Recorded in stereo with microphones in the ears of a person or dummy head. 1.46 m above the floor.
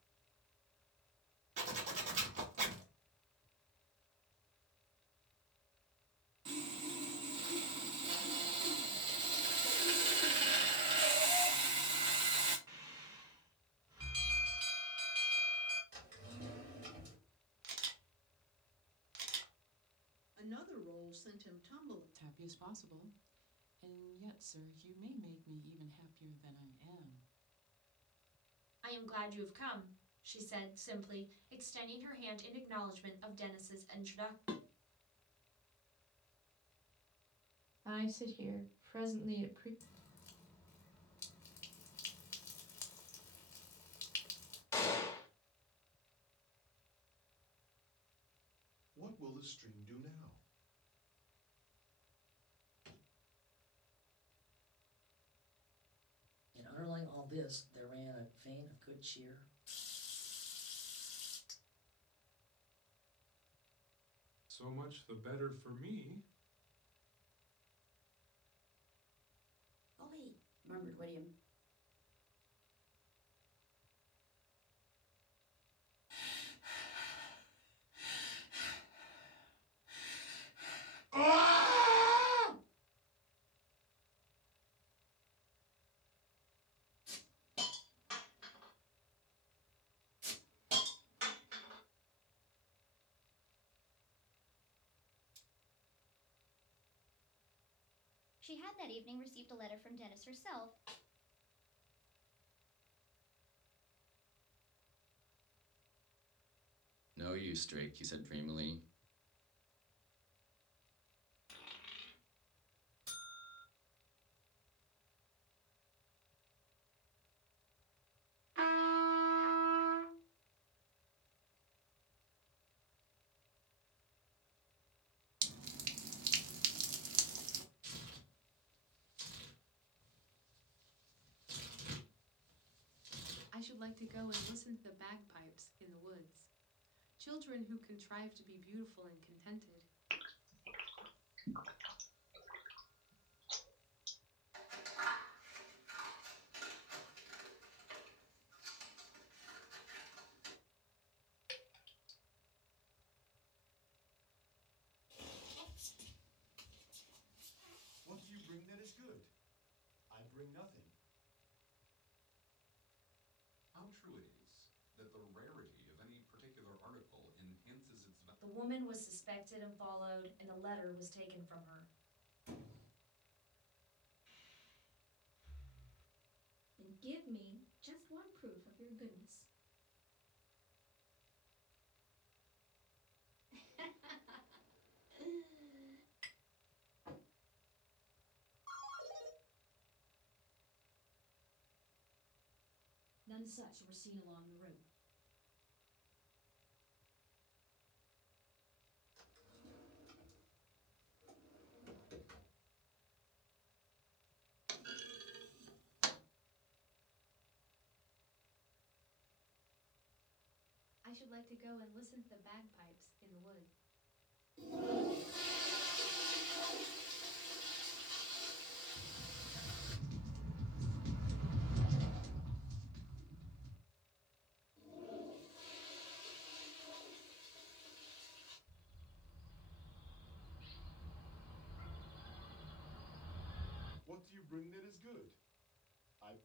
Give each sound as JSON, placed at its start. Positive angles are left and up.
{"t": 1.6, "sound": "a zipper", "side_deg": -40, "distance_m": 1.0}
{"t": 6.5, "sound": "sawing", "side_deg": -30, "distance_m": 0.6}
{"t": 12.7, "sound": "breathing", "side_deg": -20, "distance_m": 0.6}
{"t": 14.0, "sound": "an alarm", "side_deg": -25, "distance_m": 1.2}
{"t": 15.9, "sound": "a drawer", "side_deg": -30, "distance_m": 1.2}
{"t": 17.6, "sound": "a camera shutter", "side_deg": -55, "distance_m": 0.7}
{"t": 20.4, "sound": "a woman speaking", "side_deg": -55, "distance_m": 1.1}
{"t": 22.1, "sound": "a woman speaking", "side_deg": -80, "distance_m": 0.6}
{"t": 28.8, "sound": "a woman speaking", "side_deg": -80, "distance_m": 1.3}
{"t": 34.5, "sound": "dishes clattering", "side_deg": -10, "distance_m": 0.8}
{"t": 37.9, "sound": "a woman speaking", "side_deg": -15, "distance_m": 0.8}
{"t": 39.8, "sound": "dripping", "side_deg": 15, "distance_m": 0.6}
{"t": 44.7, "sound": "a gunshot", "side_deg": 15, "distance_m": 0.5}
{"t": 49.0, "sound": "a man speaking", "side_deg": -40, "distance_m": 2.0}
{"t": 52.9, "sound": "a drawer", "side_deg": -45, "distance_m": 1.6}
{"t": 56.5, "sound": "a man speaking", "side_deg": -30, "distance_m": 1.7}
{"t": 59.7, "sound": "a running tap", "side_deg": 35, "distance_m": 1.4}
{"t": 61.5, "sound": "a clink", "side_deg": 5, "distance_m": 0.6}
{"t": 64.5, "sound": "a man speaking", "side_deg": -65, "distance_m": 1.0}
{"t": 70.0, "sound": "a woman speaking", "side_deg": -60, "distance_m": 1.5}
{"t": 76.1, "sound": "breathing", "side_deg": 25, "distance_m": 1.6}
{"t": 81.1, "sound": "a scream", "side_deg": -30, "distance_m": 2.5}
{"t": 87.1, "sound": "a hiss", "side_deg": 0, "distance_m": 1.0}
{"t": 90.2, "sound": "a hiss", "side_deg": -40, "distance_m": 1.5}
{"t": 95.3, "sound": "cutlery clinking", "side_deg": -50, "distance_m": 2.0}
{"t": 98.4, "sound": "a woman speaking", "side_deg": 5, "distance_m": 0.7}
{"t": 100.9, "sound": "a snare drum", "side_deg": 5, "distance_m": 1.7}
{"t": 107.2, "sound": "a man speaking", "side_deg": -65, "distance_m": 0.6}
{"t": 111.5, "sound": "a dropped coin", "side_deg": 0, "distance_m": 1.3}
{"t": 113.1, "sound": "a buzzer", "side_deg": -25, "distance_m": 1.1}
{"t": 118.5, "sound": "a trumpet", "side_deg": -60, "distance_m": 2.0}
{"t": 125.4, "sound": "dripping", "side_deg": -65, "distance_m": 0.7}
{"t": 127.8, "sound": "tearing paper", "side_deg": -45, "distance_m": 0.9}
{"t": 133.5, "sound": "a woman speaking", "side_deg": -65, "distance_m": 0.7}
{"t": 140.1, "sound": "a gasp", "side_deg": -30, "distance_m": 0.7}
{"t": 144.5, "sound": "scissors", "side_deg": -65, "distance_m": 1.8}
{"t": 151.5, "sound": "dripping", "side_deg": 15, "distance_m": 1.5}
{"t": 155.1, "sound": "footsteps", "side_deg": 20, "distance_m": 1.6}
{"t": 158.1, "sound": "a man speaking", "side_deg": -75, "distance_m": 1.1}
{"t": 163.7, "sound": "a man speaking", "side_deg": -25, "distance_m": 2.0}
{"t": 168.4, "sound": "a woman speaking", "side_deg": -70, "distance_m": 1.6}
{"t": 172.5, "sound": "a squeak", "side_deg": -45, "distance_m": 1.1}
{"t": 174.3, "sound": "breathing", "side_deg": -5, "distance_m": 1.3}
{"t": 176.8, "sound": "a woman speaking", "side_deg": -30, "distance_m": 0.9}
{"t": 183.5, "sound": "laughter", "side_deg": -40, "distance_m": 2.0}
{"t": 186.2, "sound": "tapping", "side_deg": -25, "distance_m": 2.5}
{"t": 188.7, "sound": "a ringtone", "side_deg": -70, "distance_m": 1.2}
{"t": 193.3, "sound": "a woman speaking", "side_deg": -60, "distance_m": 0.7}
{"t": 199.2, "sound": "a drawer", "side_deg": -60, "distance_m": 1.5}
{"t": 204.7, "sound": "a clunk", "side_deg": -80, "distance_m": 0.5}
{"t": 211.0, "sound": "a woman speaking", "side_deg": -15, "distance_m": 1.2}
{"t": 214.6, "sound": "a toilet flushing", "side_deg": -20, "distance_m": 1.6}
{"t": 219.0, "sound": "a rattle", "side_deg": -70, "distance_m": 0.7}
{"t": 224.8, "sound": "a toilet flushing", "side_deg": -5, "distance_m": 0.9}
{"t": 228.7, "sound": "a bird", "side_deg": -15, "distance_m": 1.9}
{"t": 234.1, "sound": "a man speaking", "side_deg": -5, "distance_m": 1.0}